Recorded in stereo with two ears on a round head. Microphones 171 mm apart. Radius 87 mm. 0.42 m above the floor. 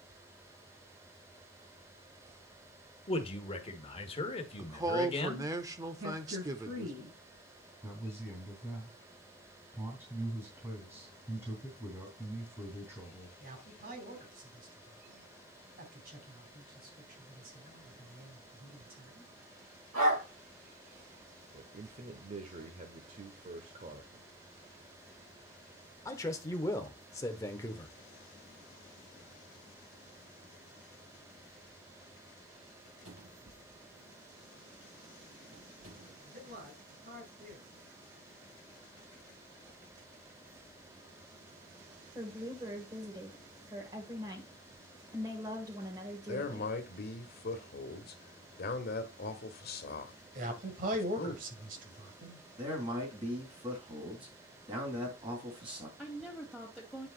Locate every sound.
3.1 s a man speaking: 30° left (ahead or behind), 1.3 m
4.6 s a man speaking: 20° right (ahead or behind), 0.8 m
6.0 s a woman speaking: 65° right (ahead or behind), 5 m
7.8 s a man speaking: 15° right (ahead or behind), 3 m
13.4 s a man speaking: 55° right (ahead or behind), 3 m
19.9 s a dog barking: 85° right, 6 m
21.5 s a man speaking: 40° right (ahead or behind), 1.3 m
26.1 s a man speaking: 15° left (ahead or behind), 1.1 m
33.0 s a cupboard door: 75° right (ahead or behind), 7 m
36.3 s a man speaking: 45° right (ahead or behind), 5.5 m
42.1 s a woman speaking: 20° right (ahead or behind), 1.8 m
46.3 s a man speaking: 50° left (ahead or behind), 1.6 m
50.4 s a man speaking: 45° right (ahead or behind), 1.8 m
52.6 s a man speaking: 25° right (ahead or behind), 2.5 m
56.0 s a woman speaking: centre (ahead or behind), 2 m